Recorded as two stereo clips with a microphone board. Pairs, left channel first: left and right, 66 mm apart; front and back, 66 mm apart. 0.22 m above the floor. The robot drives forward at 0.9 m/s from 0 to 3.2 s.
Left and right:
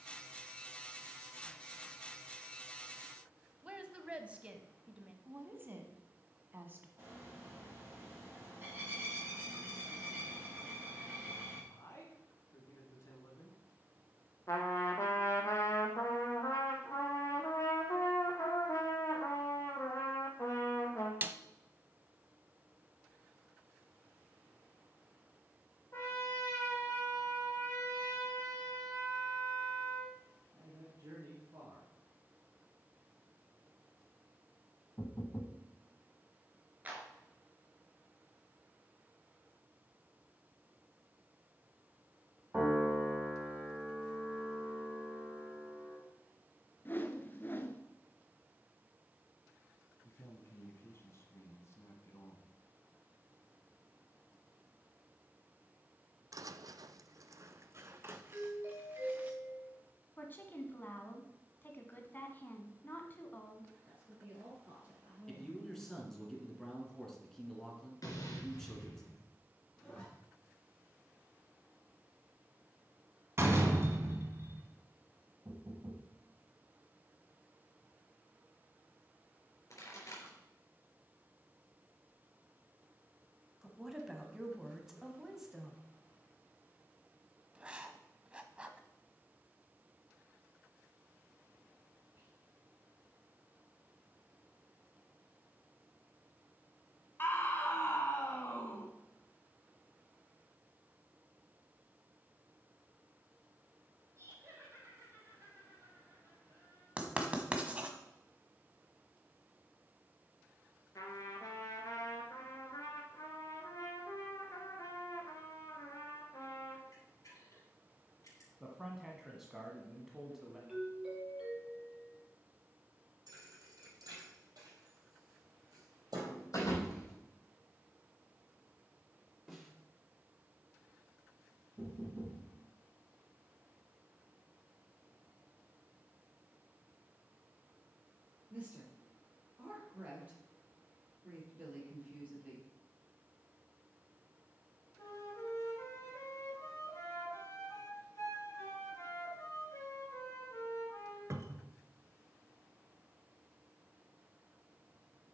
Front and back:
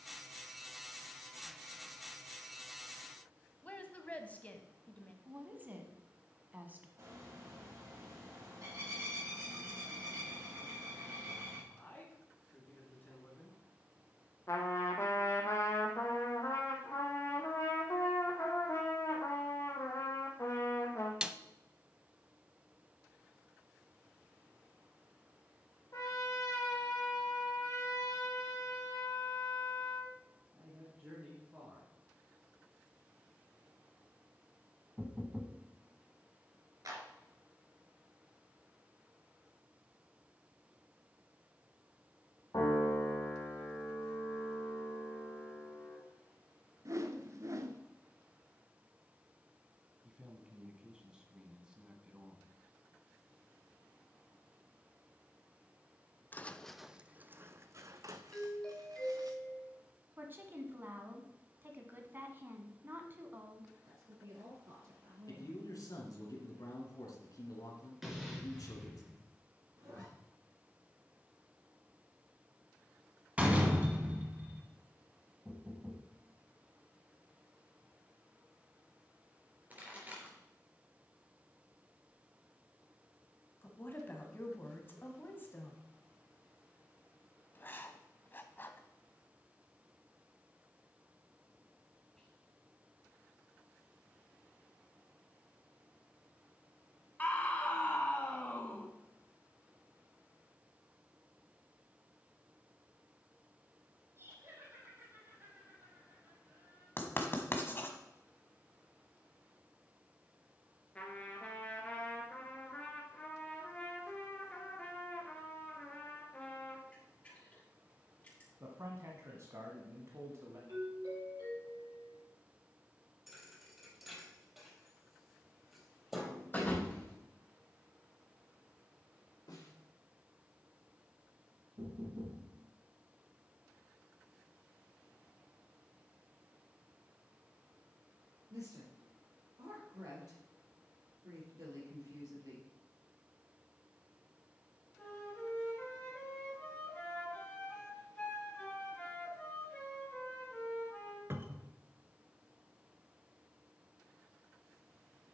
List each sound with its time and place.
3.6 s a woman speaking: 45° right, 1.1 m
5.2 s a woman speaking: 130° right, 1.3 m
7.0 s a bird: 145° right, 5.5 m
11.7 s a man speaking: 60° left, 2.5 m
14.5 s a trumpet: 45° left, 1.6 m
21.2 s a snare drum: 110° right, 0.6 m
25.9 s a trumpet: 40° left, 2.5 m
30.5 s a man speaking: 115° right, 2 m
35.0 s knocking: 90° left, 0.9 m
36.9 s a clap: 155° right, 2.5 m
42.5 s a piano: 25° right, 4.5 m
46.9 s a whoosh: 145° left, 0.7 m
50.0 s a man speaking: 110° left, 1.6 m
56.3 s footsteps: 60° right, 0.5 m; by 59.3 s 155° right, 1.5 m
58.3 s a doorbell: 70° right, 1.9 m
60.2 s a woman speaking: 135° left, 1.6 m
63.9 s a woman speaking: 150° right, 5 m
65.3 s a man speaking: 10° left, 2.5 m
68.0 s an explosion: 95° left, 3 m
69.8 s a zipper: 165° left, 5.5 m
73.4 s a door slam: 115° right, 1.7 m
75.5 s knocking: 95° right, 1.2 m
79.7 s a pop: 120° left, 4 m
83.6 s a woman speaking: 15° right, 1.8 m
87.5 s writing: 30° right, 1.0 m
92.2 s whispering: 80° right, 1.7 m
97.2 s a scream: 55° left, 1.3 m
104.2 s laughter: 130° right, 6 m
107.0 s writing: 30° right, 1.3 m
111.0 s a trumpet: 70° left, 2.0 m
116.9 s a camera shutter: 65° left, 5 m
118.6 s a man speaking: 170° right, 1.4 m
120.7 s a doorbell: 165° right, 6 m
123.3 s a thud: 95° right, 3.5 m
126.5 s a thud: 65° left, 4.5 m
129.5 s a snare drum: 5° right, 3.5 m
131.8 s knocking: 155° right, 5.5 m
138.5 s a woman speaking: 155° right, 5 m
145.0 s a flute: 70° left, 4 m
151.3 s a cupboard door: 125° right, 0.9 m